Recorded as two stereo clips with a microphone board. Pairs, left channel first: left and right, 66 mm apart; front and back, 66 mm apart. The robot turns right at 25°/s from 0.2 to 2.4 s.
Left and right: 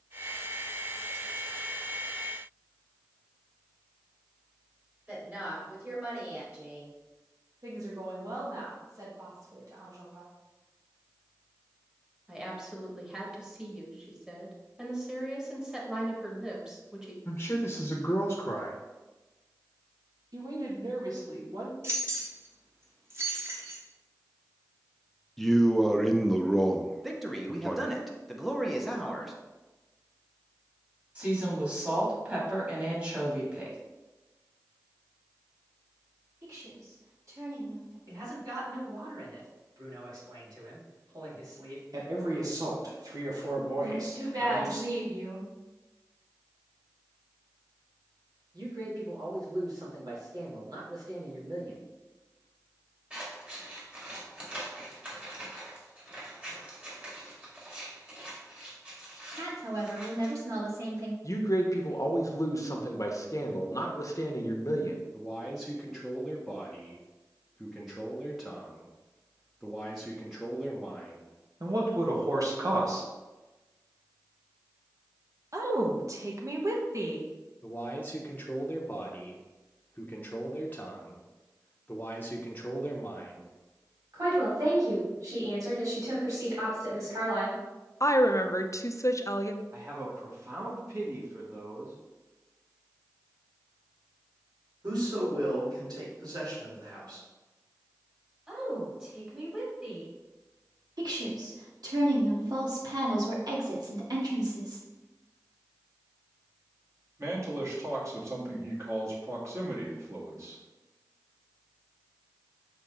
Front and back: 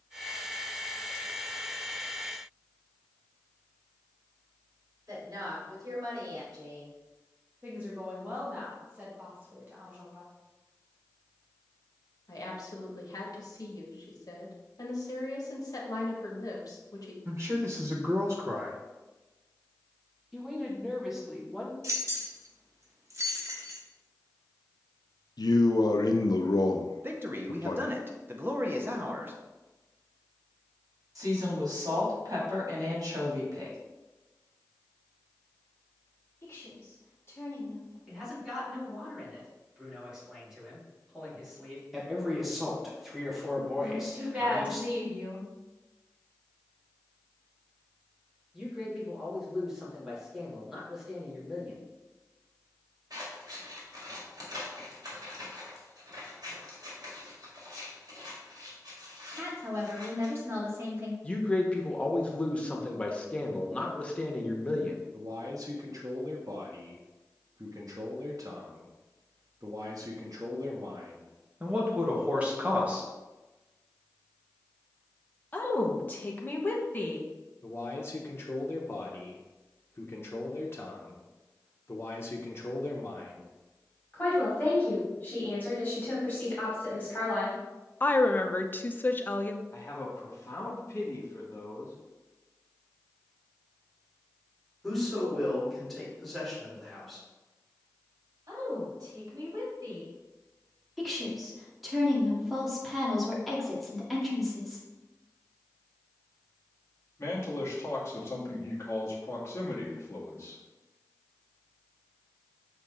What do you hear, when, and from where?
5.1 s a woman speaking: 145° right, 2.5 m
7.6 s a woman speaking: 115° right, 1.6 m
12.3 s a woman speaking: 10° right, 1.5 m
17.2 s a man speaking: 145° left, 0.9 m
20.3 s a woman speaking: 95° right, 1.7 m
21.8 s keys jangling: 135° right, 1.2 m
25.4 s a man speaking: 5° left, 0.5 m
27.0 s a man speaking: 175° right, 0.8 m
31.1 s a woman speaking: 155° right, 2.5 m
36.4 s a woman speaking: 50° right, 2.5 m
38.1 s a man speaking: 100° right, 3 m
41.9 s a man speaking: 95° right, 1.4 m
43.8 s a woman speaking: 110° right, 2.5 m
48.5 s a man speaking: 95° right, 2.5 m
53.1 s scissors: 160° right, 1.9 m
59.4 s a woman speaking: 125° right, 1.8 m
61.2 s a man speaking: 70° left, 0.9 m
65.1 s a man speaking: 175° right, 0.8 m
71.6 s a man speaking: 115° right, 1.5 m
75.5 s a woman speaking: 60° right, 1.0 m
77.6 s a man speaking: 35° left, 0.9 m
84.1 s a woman speaking: 60° right, 2.5 m
88.0 s a woman speaking: 55° left, 0.5 m
89.7 s a man speaking: 45° right, 1.4 m
94.8 s a man speaking: 90° right, 3 m
98.5 s a woman speaking: 155° right, 2 m
101.0 s a woman speaking: 90° right, 1.9 m
107.2 s a man speaking: 50° right, 1.9 m